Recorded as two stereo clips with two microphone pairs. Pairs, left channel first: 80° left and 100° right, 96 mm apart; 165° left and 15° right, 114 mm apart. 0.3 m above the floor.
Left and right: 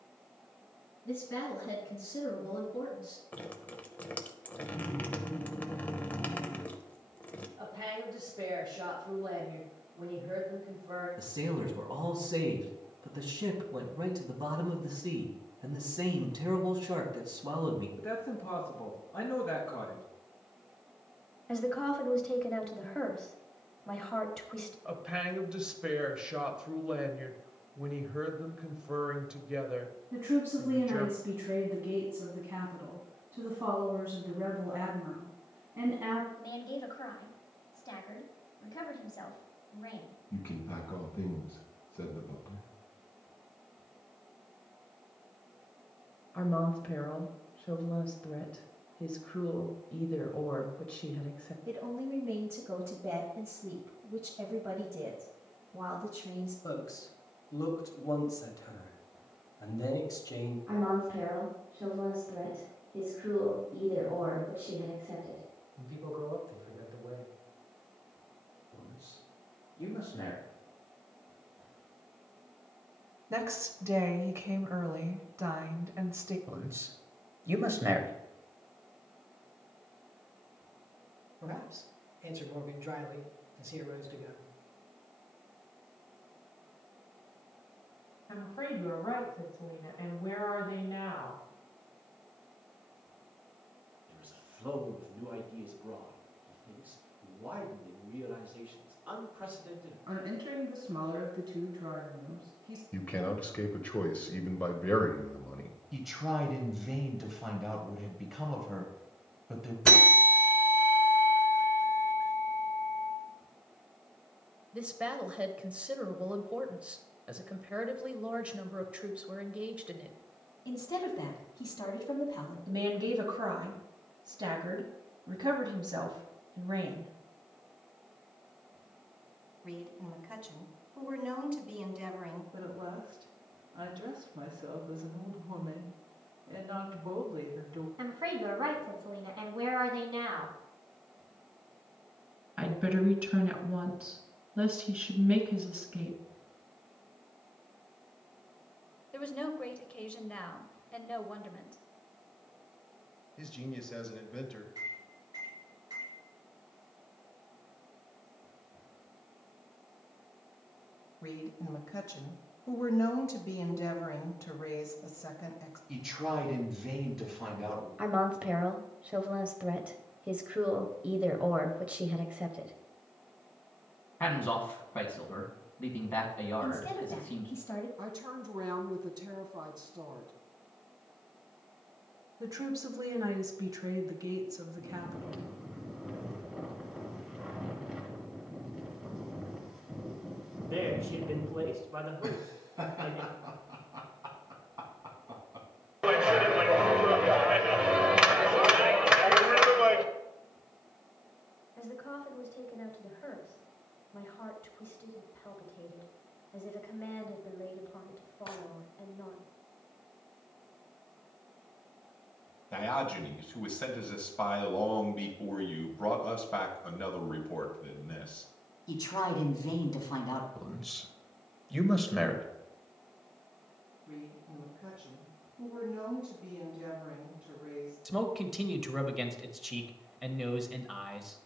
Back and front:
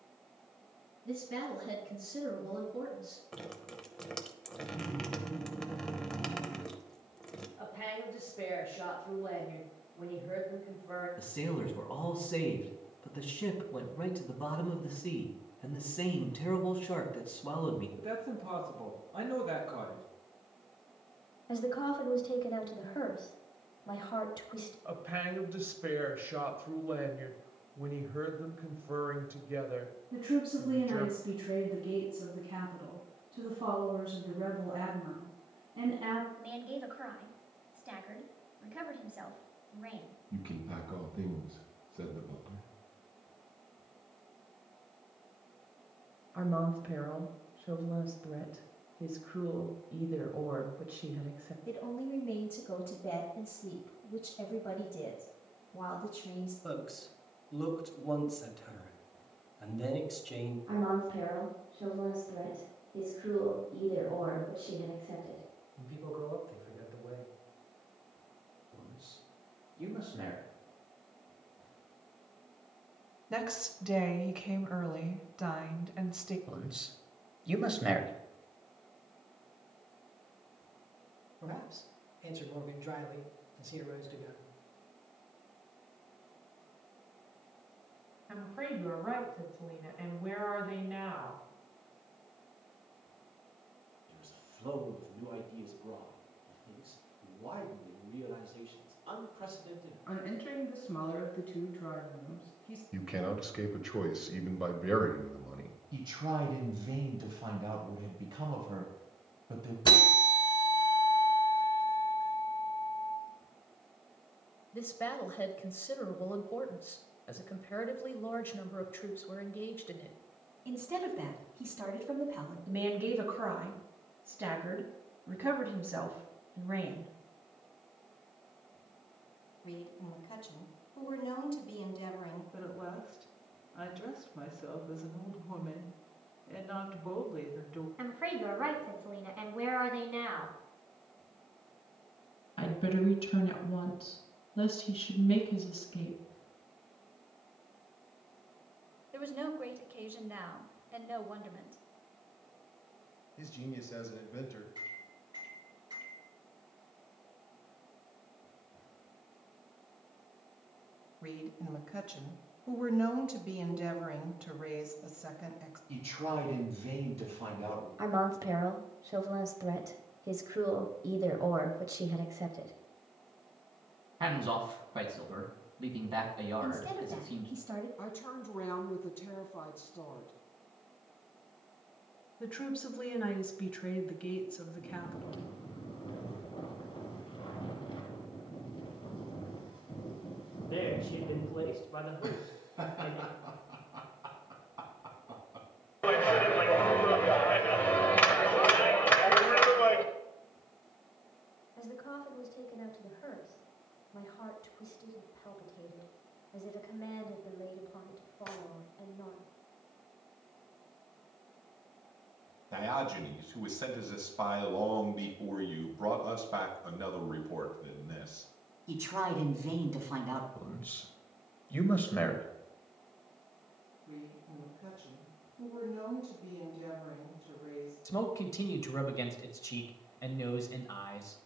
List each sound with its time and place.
1.1 s a woman speaking: 20° left, 3 m; by 3.2 s 40° left, 3.5 m
3.3 s dripping: 100° left, 0.7 m
7.6 s a woman speaking: 75° right, 3 m
11.2 s a man speaking: 120° right, 2 m
18.0 s a man speaking: 15° left, 3.5 m
21.5 s a woman speaking: 160° left, 1.4 m
24.9 s a woman speaking: 35° right, 1.2 m
30.1 s a woman speaking: 40° right, 2 m
36.4 s a woman speaking: 60° left, 1.7 m
40.3 s a man speaking: 20° left, 2.5 m
46.3 s a woman speaking: 35° left, 1.1 m
51.6 s a woman speaking: 140° right, 1.7 m
56.6 s a man speaking: 80° left, 1.5 m
60.7 s a woman speaking: 40° right, 3.5 m
65.8 s a man speaking: 70° right, 4 m
68.7 s a man speaking: 25° left, 4 m
73.3 s a woman speaking: 90° right, 1.1 m
76.5 s a man speaking: 90° right, 1.0 m
81.4 s a man speaking: 55° right, 2 m
88.3 s a woman speaking: 65° left, 2 m
94.1 s a man speaking: 30° right, 3.5 m
100.1 s a woman speaking: 120° right, 1.9 m
102.9 s a man speaking: 65° left, 0.9 m
105.9 s a man speaking: 15° right, 1.3 m
109.8 s a bell: 160° left, 1.7 m
114.7 s a woman speaking: 160° right, 1.0 m
120.7 s a woman speaking: 50° left, 2 m
122.7 s a woman speaking: 80° right, 2 m
129.6 s a woman speaking: 175° right, 2 m
132.5 s a woman speaking: 100° right, 3 m
138.0 s a woman speaking: 85° right, 2.5 m
142.6 s a woman speaking: 170° right, 2.5 m
149.1 s a woman speaking: 30° left, 0.9 m
153.4 s a man speaking: 155° left, 1.3 m
154.8 s a microwave: 60° right, 4.5 m
161.2 s a woman speaking: 60° left, 1.2 m
165.9 s a man speaking: 15° right, 4.5 m
168.0 s a woman speaking: 35° right, 1.1 m
174.2 s a man speaking: 15° left, 2.5 m
176.6 s a woman speaking: 30° left, 2.0 m
178.0 s a woman speaking: 130° right, 1.8 m
182.4 s a woman speaking: 120° right, 1.4 m
184.8 s snoring: straight behind, 2.5 m
190.7 s a man speaking: 155° right, 3 m
192.2 s laughter: 60° right, 2.5 m
196.0 s a clap: 160° right, 0.9 m
201.8 s a woman speaking: 135° left, 1.5 m
208.5 s a drawer: 85° left, 1.5 m
212.7 s a man speaking: 15° left, 1.7 m
218.9 s a man speaking: 45° left, 2.0 m
220.6 s a man speaking: 165° left, 1.1 m
224.1 s a woman speaking: 25° right, 3 m
228.1 s a man speaking: 175° left, 1.2 m